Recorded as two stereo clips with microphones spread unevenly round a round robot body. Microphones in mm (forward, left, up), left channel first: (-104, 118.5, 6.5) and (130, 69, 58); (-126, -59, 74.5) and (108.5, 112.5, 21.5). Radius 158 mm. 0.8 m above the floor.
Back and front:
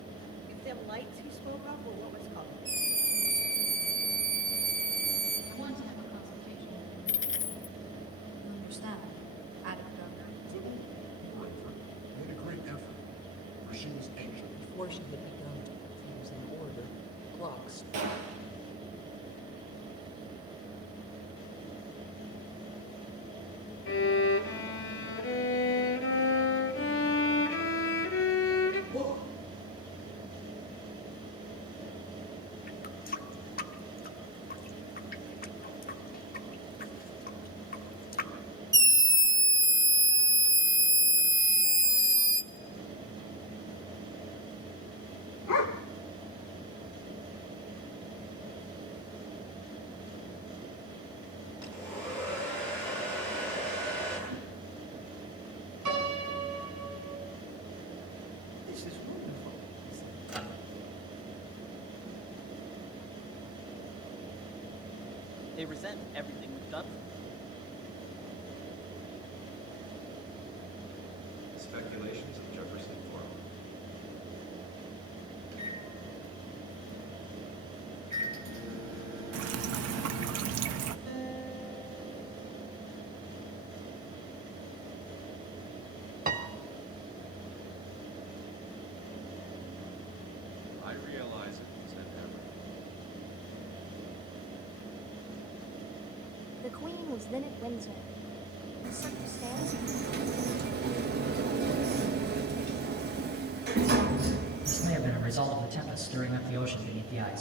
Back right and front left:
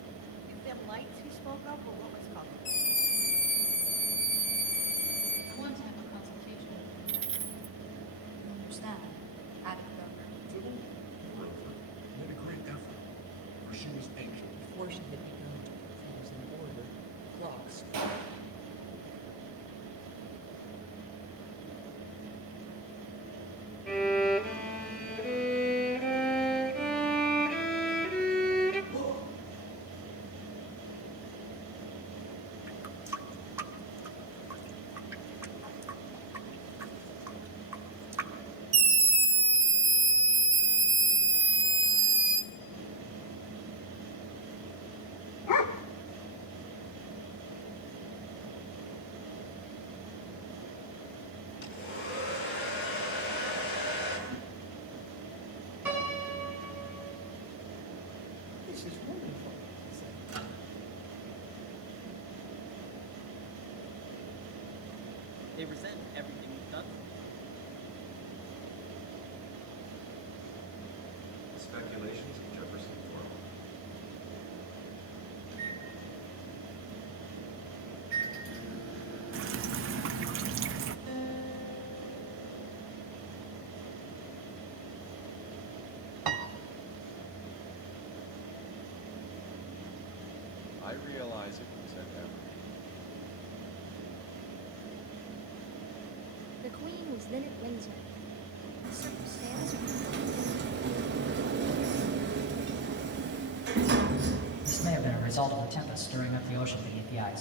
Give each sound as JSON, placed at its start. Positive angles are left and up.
{"t": 0.5, "sound": "a woman speaking", "azimuth_deg": 40, "distance_m": 3.5}
{"t": 2.6, "sound": "a scream", "azimuth_deg": -75, "distance_m": 6.0}
{"t": 5.5, "sound": "a woman speaking", "azimuth_deg": -85, "distance_m": 6.5}
{"t": 7.1, "sound": "a dropped coin", "azimuth_deg": 110, "distance_m": 0.9}
{"t": 8.4, "sound": "a woman speaking", "azimuth_deg": 5, "distance_m": 4.0}
{"t": 10.5, "sound": "a man speaking", "azimuth_deg": -15, "distance_m": 4.5}
{"t": 14.6, "sound": "a woman speaking", "azimuth_deg": 95, "distance_m": 3.0}
{"t": 17.9, "sound": "a gunshot", "azimuth_deg": -5, "distance_m": 6.0}
{"t": 23.9, "sound": "a violin", "azimuth_deg": 130, "distance_m": 2.0}
{"t": 28.9, "sound": "a shout", "azimuth_deg": -80, "distance_m": 8.5}
{"t": 32.7, "sound": "a running tap", "azimuth_deg": 115, "distance_m": 1.4}
{"t": 38.7, "sound": "a scream", "azimuth_deg": 70, "distance_m": 1.2}
{"t": 45.5, "sound": "a dog barking", "azimuth_deg": -145, "distance_m": 0.7}
{"t": 51.6, "sound": "a hair dryer", "azimuth_deg": -90, "distance_m": 7.0}
{"t": 54.3, "sound": "a whoosh", "azimuth_deg": -30, "distance_m": 3.5}
{"t": 55.9, "sound": "a piano", "azimuth_deg": -50, "distance_m": 9.0}
{"t": 58.6, "sound": "a man speaking", "azimuth_deg": -30, "distance_m": 3.5}
{"t": 60.3, "sound": "a microwave", "azimuth_deg": 75, "distance_m": 3.5}
{"t": 65.6, "sound": "a man speaking", "azimuth_deg": 80, "distance_m": 1.7}
{"t": 71.5, "sound": "a man speaking", "azimuth_deg": -10, "distance_m": 7.0}
{"t": 75.5, "sound": "a microwave", "azimuth_deg": -10, "distance_m": 3.5}
{"t": 79.3, "sound": "dripping", "azimuth_deg": 5, "distance_m": 0.8}
{"t": 81.1, "sound": "a guitar", "azimuth_deg": 0, "distance_m": 9.0}
{"t": 86.3, "sound": "a piano", "azimuth_deg": 45, "distance_m": 1.7}
{"t": 90.8, "sound": "a man speaking", "azimuth_deg": -60, "distance_m": 1.4}
{"t": 96.6, "sound": "a woman speaking", "azimuth_deg": 75, "distance_m": 1.5}
{"t": 98.8, "sound": "a sliding door", "azimuth_deg": 35, "distance_m": 0.9}
{"t": 104.7, "sound": "a man speaking", "azimuth_deg": -75, "distance_m": 6.5}